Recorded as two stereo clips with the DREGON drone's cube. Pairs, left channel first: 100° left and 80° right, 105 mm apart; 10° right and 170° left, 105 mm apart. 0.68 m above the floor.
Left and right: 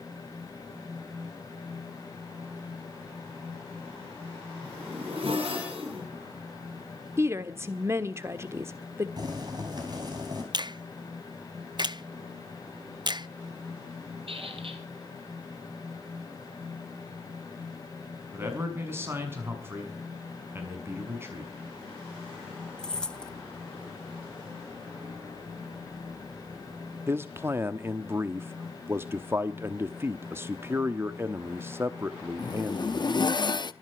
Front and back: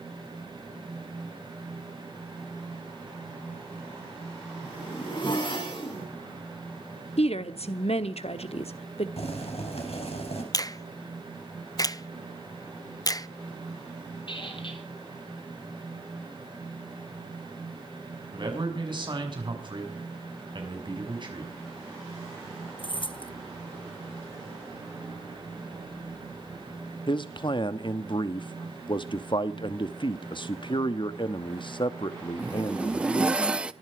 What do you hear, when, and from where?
4.6 s a zipper: 50° right, 8 m
7.2 s a woman speaking: 15° right, 1.3 m
9.2 s boiling: 30° right, 5 m
10.5 s a finger snap: 60° right, 0.5 m
14.3 s a squeak: 50° right, 3.5 m
18.3 s a man speaking: 150° right, 6 m
22.8 s keys jangling: 20° left, 0.9 m
27.1 s a man speaking: 20° right, 1.2 m
32.4 s a zipper: 90° left, 0.6 m